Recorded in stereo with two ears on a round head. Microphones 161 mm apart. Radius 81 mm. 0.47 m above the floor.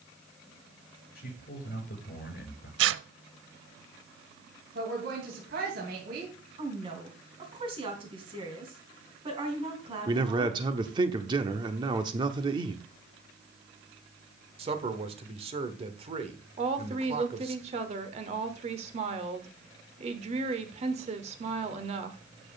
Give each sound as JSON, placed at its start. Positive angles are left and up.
{"t": 1.1, "sound": "a man speaking", "side_deg": 60, "distance_m": 6.5}
{"t": 2.8, "sound": "tearing paper", "side_deg": -70, "distance_m": 0.6}
{"t": 4.8, "sound": "a woman speaking", "side_deg": -55, "distance_m": 3.5}
{"t": 6.6, "sound": "a woman speaking", "side_deg": -30, "distance_m": 3.5}
{"t": 10.1, "sound": "a man speaking", "side_deg": -25, "distance_m": 1.0}
{"t": 14.6, "sound": "a man speaking", "side_deg": -35, "distance_m": 1.4}
{"t": 16.6, "sound": "a woman speaking", "side_deg": -35, "distance_m": 1.4}